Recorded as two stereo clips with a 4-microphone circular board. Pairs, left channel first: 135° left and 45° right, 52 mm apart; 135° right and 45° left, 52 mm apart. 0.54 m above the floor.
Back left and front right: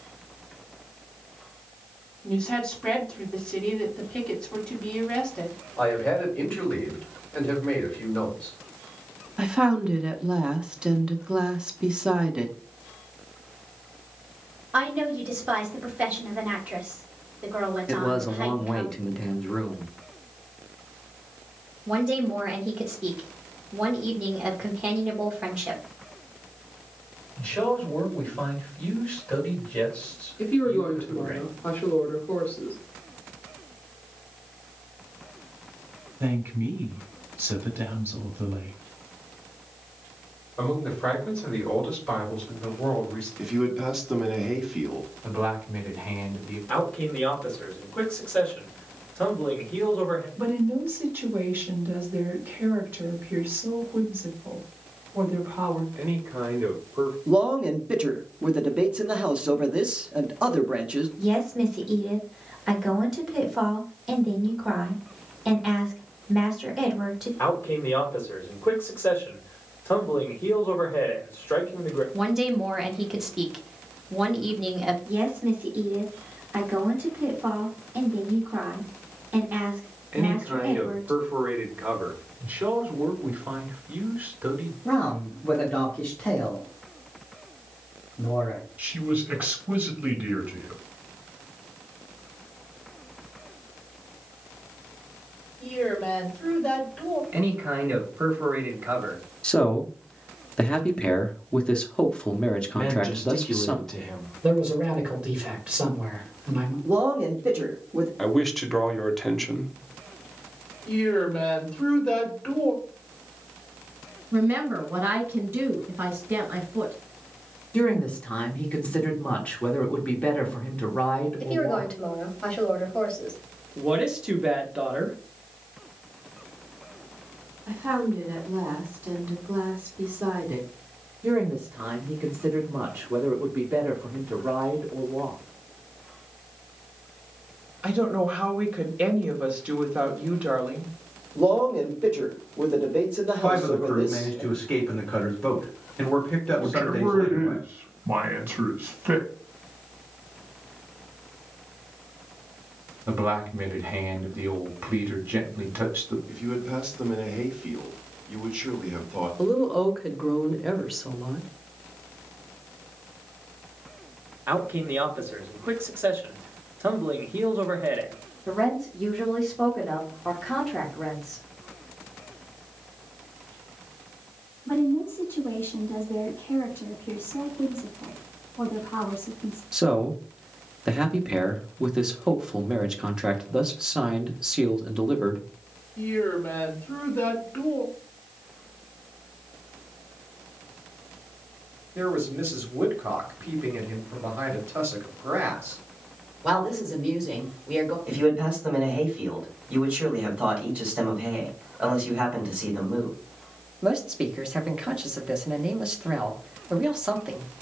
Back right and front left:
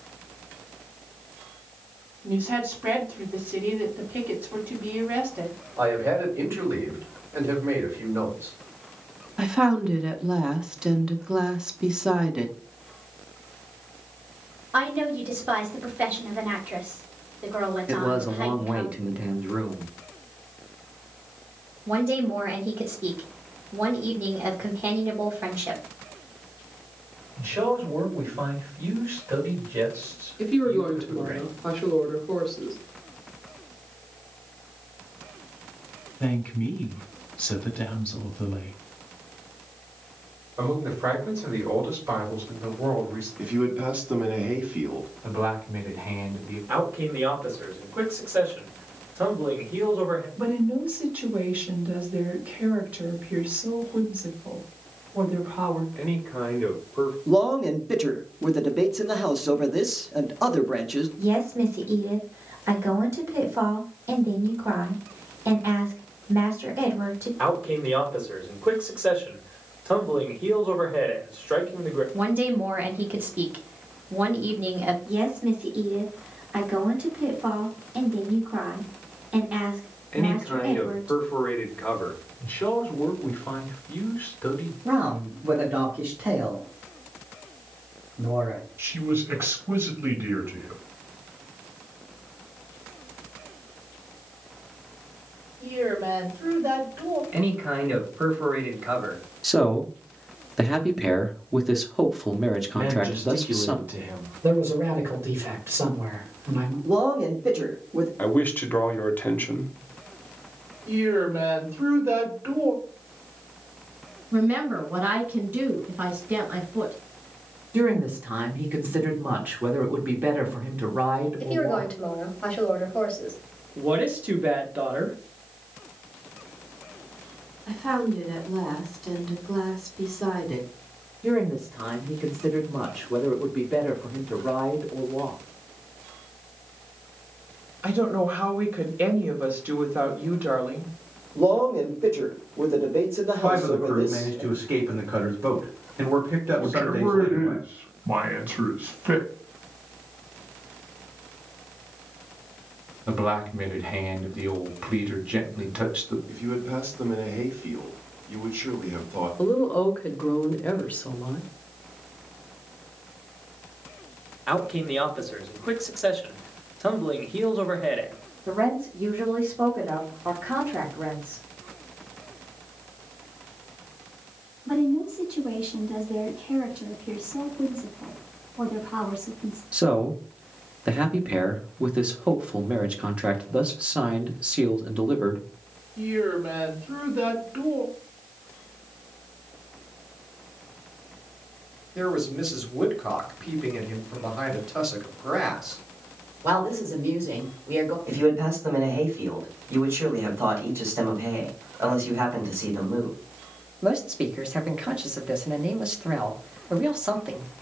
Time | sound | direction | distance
2.2 | a woman speaking | 70° left | 1.6 m
5.8 | a man speaking | 65° left | 2.5 m
9.4 | a woman speaking | 5° right | 0.6 m
14.7 | a woman speaking | 10° left | 1.7 m
17.9 | a man speaking | 60° left | 0.8 m
21.9 | a woman speaking | 25° left | 1.2 m
27.4 | a man speaking | 70° left | 2.5 m
30.4 | a woman speaking | 140° left | 0.9 m
36.2 | a woman speaking | 70° right | 1.2 m
40.6 | a man speaking | 70° left | 2.5 m
43.4 | a man speaking | 25° left | 0.9 m
45.2 | a man speaking | 30° left | 2.5 m
46.7 | a man speaking | 75° left | 1.9 m
50.4 | a woman speaking | 10° right | 1.6 m
56.0 | a man speaking | 45° right | 1.1 m
57.3 | a man speaking | 35° right | 0.6 m
61.2 | a woman speaking | 35° left | 1.7 m
67.4 | a man speaking | 110° left | 1.8 m
72.1 | a woman speaking | 35° left | 1.0 m
75.0 | a woman speaking | 10° right | 1.5 m
80.1 | a man speaking | 90° right | 0.9 m
82.4 | a man speaking | 90° right | 1.2 m
84.8 | a man speaking | 80° left | 1.0 m
88.8 | a man speaking | 10° left | 2.5 m
95.6 | a woman speaking | 55° left | 2.5 m
97.3 | a man speaking | 10° right | 2 m
99.4 | a man speaking | 130° left | 0.6 m
102.8 | a man speaking | 60° left | 1.4 m
104.4 | a man speaking | 20° left | 2 m
106.8 | a man speaking | straight ahead | 1.1 m
108.2 | a man speaking | 140° right | 0.7 m
110.9 | a woman speaking | 65° left | 2.5 m
114.3 | a woman speaking | 5° right | 1.9 m
117.7 | a woman speaking | 80° left | 1.3 m
121.4 | a woman speaking | 175° left | 1.2 m
123.8 | a woman speaking | 20° left | 0.9 m
127.7 | a woman speaking | 45° right | 1.6 m
131.2 | a woman speaking | 40° right | 1.1 m
137.8 | a woman speaking | 10° left | 1.1 m
141.3 | a man speaking | 15° left | 2.5 m
143.4 | a man speaking | 60° left | 1.6 m
146.6 | a man speaking | 5° right | 1.8 m
153.1 | a man speaking | 15° right | 1.5 m
156.3 | a man speaking | 20° left | 1.5 m
159.4 | a woman speaking | 135° right | 0.7 m
164.5 | a man speaking | 45° right | 0.9 m
168.5 | a woman speaking | 45° left | 1.1 m
174.7 | a woman speaking | 110° left | 2 m
179.7 | a man speaking | 15° left | 0.7 m
186.0 | a woman speaking | 95° left | 1.5 m
191.9 | a man speaking | 35° right | 1.4 m
196.4 | a woman speaking | 35° left | 2 m
198.1 | a man speaking | 20° left | 2.5 m
203.8 | a man speaking | 5° left | 0.8 m